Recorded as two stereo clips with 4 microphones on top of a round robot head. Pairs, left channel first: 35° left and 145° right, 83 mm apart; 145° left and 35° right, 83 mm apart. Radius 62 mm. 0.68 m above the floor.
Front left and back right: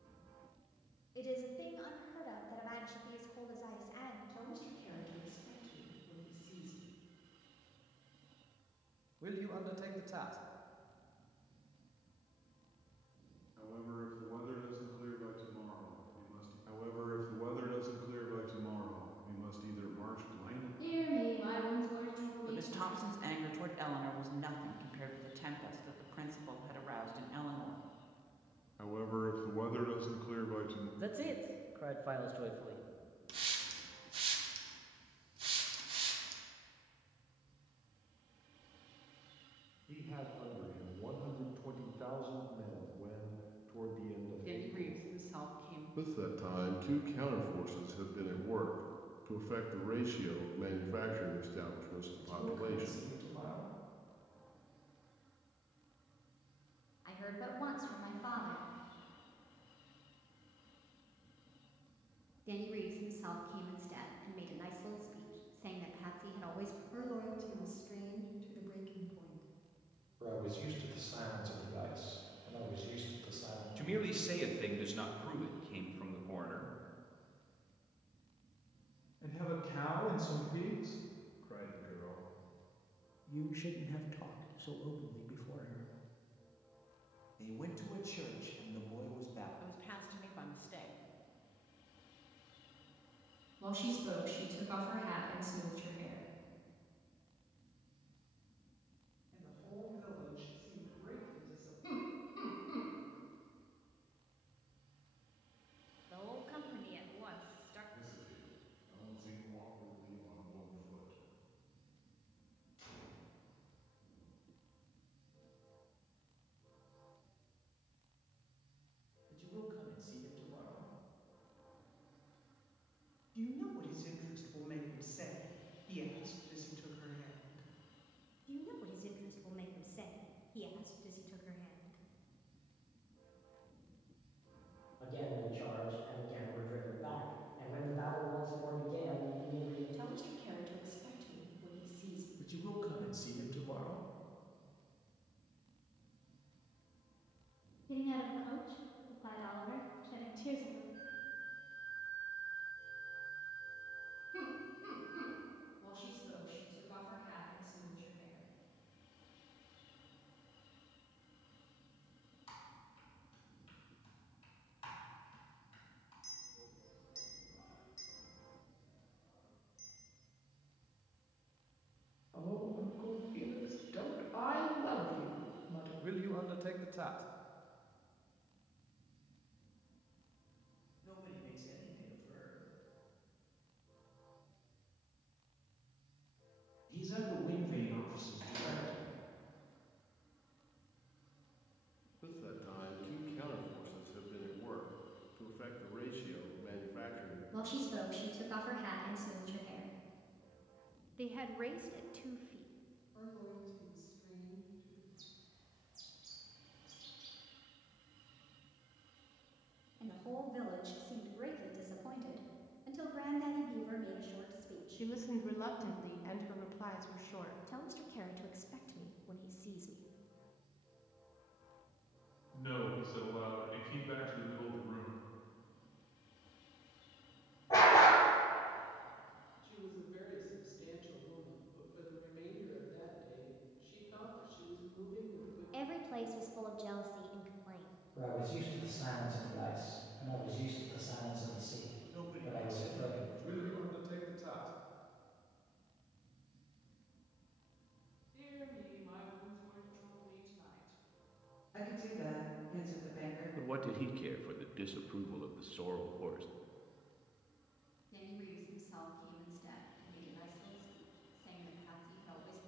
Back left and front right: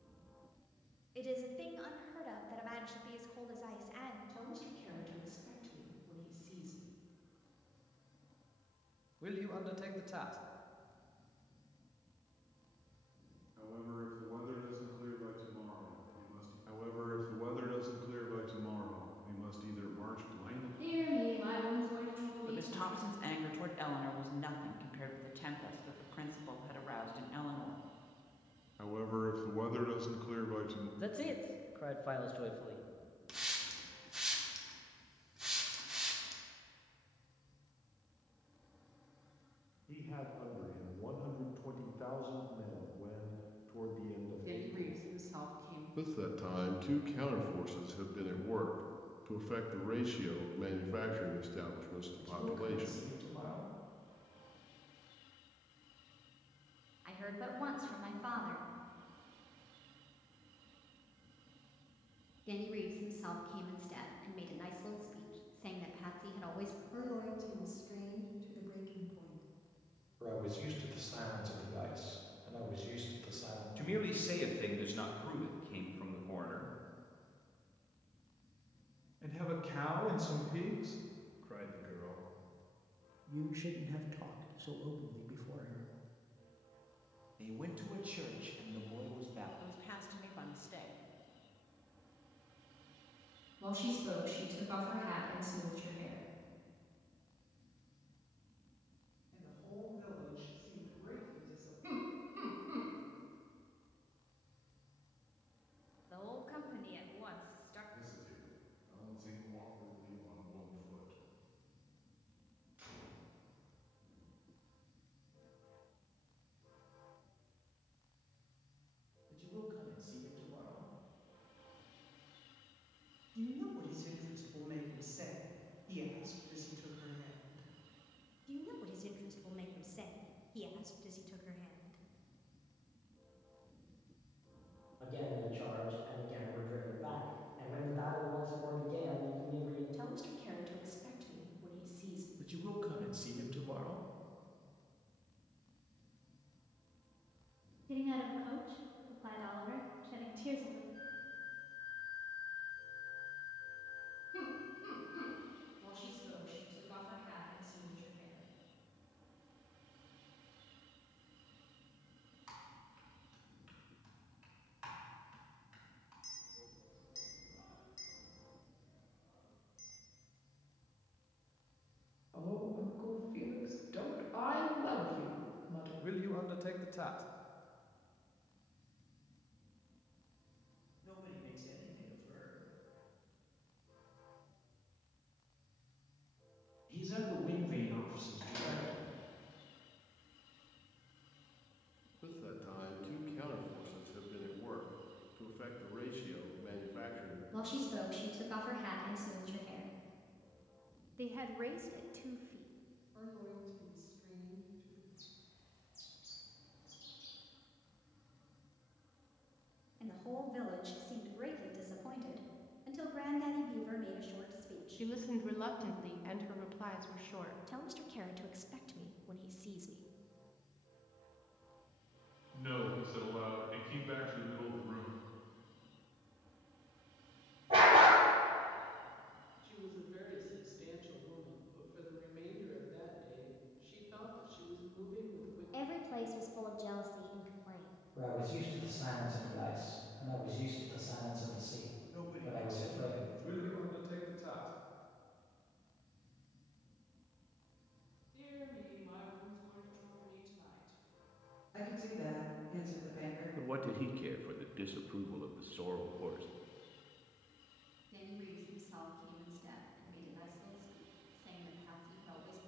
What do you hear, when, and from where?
1.1 s a woman speaking: 60° left, 0.9 m
4.3 s a woman speaking: 60° left, 2 m
9.2 s a man speaking: 120° right, 0.7 m
13.6 s a man speaking: 85° right, 1.6 m
16.7 s a man speaking: 120° right, 0.7 m
20.8 s a woman speaking: 25° left, 1.8 m
22.5 s a woman speaking: 170° right, 0.6 m
28.8 s a man speaking: 75° left, 0.5 m
31.0 s a man speaking: 160° right, 0.6 m
33.3 s a hiss: 120° right, 0.5 m
39.9 s a man speaking: 165° left, 0.9 m
44.4 s a woman speaking: 80° right, 0.7 m
46.0 s a man speaking: 120° right, 0.5 m
52.2 s a man speaking: 140° right, 1.5 m
57.0 s a woman speaking: 40° left, 1.0 m
62.5 s a woman speaking: 160° right, 0.6 m
66.9 s a woman speaking: 115° left, 1.5 m
70.2 s a man speaking: 120° right, 1.6 m
73.8 s a man speaking: 150° left, 0.8 m
79.2 s a man speaking: 55° left, 0.7 m
83.3 s a man speaking: straight ahead, 0.6 m
87.4 s a man speaking: 25° left, 0.8 m
89.6 s a woman speaking: 100° left, 0.7 m
93.6 s a woman speaking: 90° right, 1.7 m
99.3 s a woman speaking: 165° left, 1.6 m
101.8 s laughter: 20° left, 1.3 m
106.1 s a woman speaking: straight behind, 0.7 m
107.9 s a man speaking: 125° right, 1.8 m
112.8 s a gunshot: 35° left, 2 m
119.3 s a man speaking: 105° right, 1.5 m
123.3 s a woman speaking: 25° right, 1.2 m
128.5 s a woman speaking: 70° left, 0.9 m
135.0 s a man speaking: 70° left, 1.9 m
139.9 s a woman speaking: 120° right, 1.6 m
142.4 s a man speaking: 40° left, 0.8 m
147.9 s a woman speaking: 20° left, 0.7 m
150.9 s a flute: 130° right, 1.5 m
154.3 s laughter: 160° left, 1.7 m
155.8 s a woman speaking: 60° left, 1.7 m
162.5 s typing on a keyboard: 45° left, 1.8 m
166.2 s a clink: 90° left, 1.3 m
172.3 s a woman speaking: 95° left, 1.8 m
176.0 s a man speaking: 175° left, 0.6 m
181.0 s a man speaking: 90° left, 2 m
186.9 s a man speaking: 75° left, 1.6 m
188.4 s a microwave: 140° right, 2 m
192.2 s a man speaking: 90° left, 0.9 m
197.5 s a woman speaking: 125° right, 1.0 m
201.2 s a woman speaking: 80° right, 0.5 m
203.1 s a woman speaking: 40° left, 1.8 m
205.1 s a bird: 165° right, 1.3 m
210.0 s a woman speaking: 130° right, 1.4 m
215.0 s a woman speaking: 75° left, 0.6 m
217.7 s a woman speaking: 50° left, 0.5 m
222.5 s a man speaking: 35° left, 1.4 m
227.7 s a dog barking: 15° right, 0.9 m
229.6 s a woman speaking: 40° left, 2 m
235.7 s a woman speaking: 145° left, 0.5 m
238.2 s a man speaking: 100° left, 2 m
242.1 s a man speaking: 175° left, 1.5 m
243.4 s a man speaking: 170° right, 1.7 m
248.3 s a woman speaking: 155° left, 2 m
251.7 s a woman speaking: 100° left, 1.7 m
253.6 s a man speaking: 85° right, 0.5 m
258.1 s a woman speaking: 5° left, 1.3 m